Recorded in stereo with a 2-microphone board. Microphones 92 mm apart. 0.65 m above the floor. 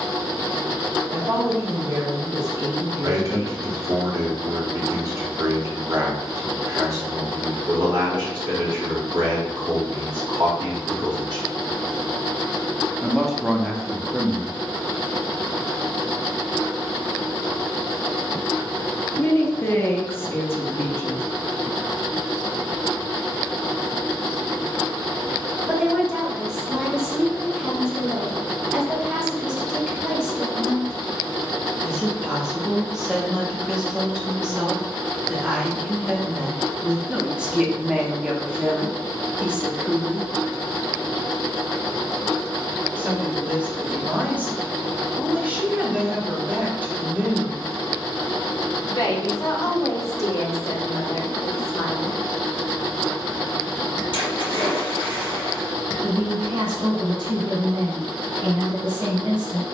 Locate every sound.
1.1 s a woman speaking: 35° right (ahead or behind), 1.3 m
3.0 s a man speaking: 35° right (ahead or behind), 0.9 m
7.7 s a man speaking: 45° right (ahead or behind), 1.1 m
13.0 s a man speaking: centre (ahead or behind), 0.6 m
19.2 s a woman speaking: 25° left (ahead or behind), 0.5 m
25.7 s a woman speaking: 10° right (ahead or behind), 1.0 m
31.9 s a woman speaking: 5° right (ahead or behind), 0.8 m
37.1 s a woman speaking: 10° right (ahead or behind), 0.7 m
43.0 s a woman speaking: 20° right (ahead or behind), 0.9 m
48.8 s a woman speaking: 40° left (ahead or behind), 0.8 m
54.1 s a splash: 80° left, 1.8 m
56.0 s a woman speaking: 55° right (ahead or behind), 1.8 m